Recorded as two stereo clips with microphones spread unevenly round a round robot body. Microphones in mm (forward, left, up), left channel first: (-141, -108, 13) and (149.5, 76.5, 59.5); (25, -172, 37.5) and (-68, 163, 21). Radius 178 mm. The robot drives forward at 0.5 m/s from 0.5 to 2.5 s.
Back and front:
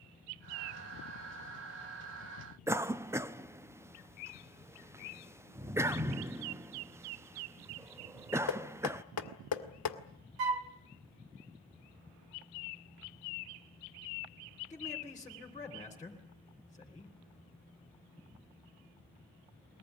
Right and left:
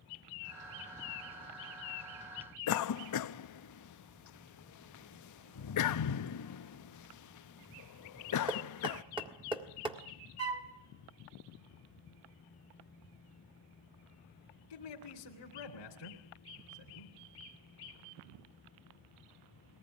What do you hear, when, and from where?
2.7 s a cough: 55° right, 0.6 m
8.5 s knocking: straight behind, 1.6 m
10.4 s a flute: 55° left, 1.7 m
14.7 s a man speaking: 70° right, 3 m